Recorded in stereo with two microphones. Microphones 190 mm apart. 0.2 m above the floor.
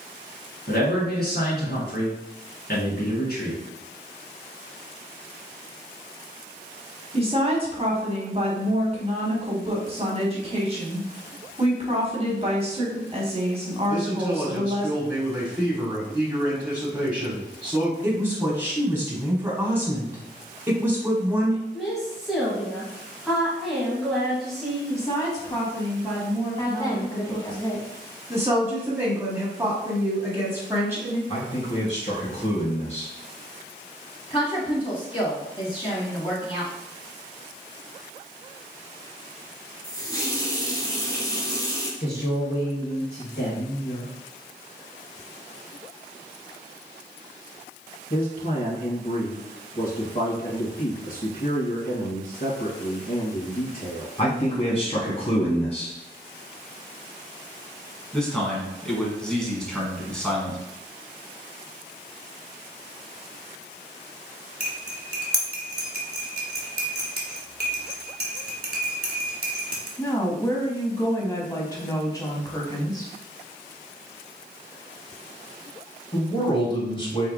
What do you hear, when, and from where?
0.7 s a man speaking: 60° left (ahead or behind), 2 m
7.1 s a woman speaking: 35° right (ahead or behind), 1.4 m
13.9 s a man speaking: 10° right (ahead or behind), 1.1 m
18.0 s a woman speaking: 10° right (ahead or behind), 1.1 m
21.7 s a woman speaking: centre (ahead or behind), 1.2 m
24.9 s a woman speaking: 20° left (ahead or behind), 1.2 m
26.6 s a woman speaking: 20° left (ahead or behind), 1.1 m
28.3 s a woman speaking: 15° right (ahead or behind), 1.6 m
31.3 s a man speaking: 35° left (ahead or behind), 2.5 m
34.3 s a woman speaking: 30° left (ahead or behind), 1.3 m
39.8 s a running tap: 20° left (ahead or behind), 0.9 m
42.0 s a man speaking: 60° left (ahead or behind), 2.5 m
48.1 s a man speaking: 50° left (ahead or behind), 2.0 m
54.2 s a man speaking: 35° left (ahead or behind), 1.2 m
58.1 s a man speaking: 5° left (ahead or behind), 1.7 m
64.6 s cutlery clinking: 60° right (ahead or behind), 1.2 m
70.0 s a woman speaking: 20° left (ahead or behind), 1.0 m
76.1 s a man speaking: 25° left (ahead or behind), 1.8 m